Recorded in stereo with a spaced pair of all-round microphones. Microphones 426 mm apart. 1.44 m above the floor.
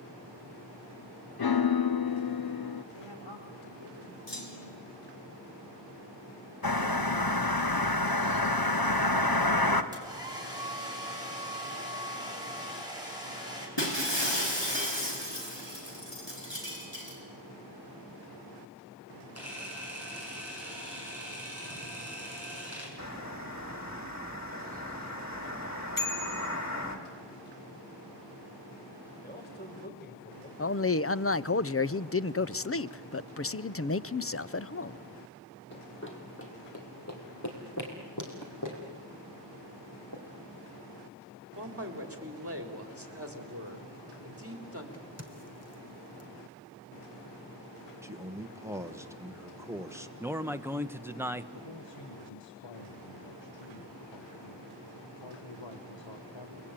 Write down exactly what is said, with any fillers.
Only, unlike Holger, he didn't go to sleep, but proceeded to make himself at home. The one by which we lay was, as it were, deep under. She only paused in her course. Nor am I going to deny.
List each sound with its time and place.
1.4 s a piano: 55° left (ahead or behind), 0.6 m
2.9 s a woman speaking: 85° left, 4 m
4.3 s a clunk: 70° left (ahead or behind), 3.5 m
6.6 s a bird: 55° left (ahead or behind), 1.4 m
9.9 s a hair dryer: 10° right (ahead or behind), 6 m
13.8 s breaking glass: 75° left (ahead or behind), 5.5 m
19.4 s a camera shutter: 35° left (ahead or behind), 6.5 m
23.0 s a bird: 40° left (ahead or behind), 3 m
26.0 s a bicycle bell: 45° left (ahead or behind), 2.5 m
29.2 s a man speaking: 20° left (ahead or behind), 5 m
30.6 s a man speaking: 30° left (ahead or behind), 0.5 m
35.7 s running footsteps: 25° left (ahead or behind), 3 m; by 40.2 s 55° left (ahead or behind), 4.5 m
41.5 s a man speaking: 30° right (ahead or behind), 3.5 m
44.9 s a crack: 35° left (ahead or behind), 2.0 m
48.0 s a man speaking: 5° right (ahead or behind), 1.5 m
50.2 s a man speaking: 5° right (ahead or behind), 0.8 m
51.5 s a man speaking: 85° left, 1.4 m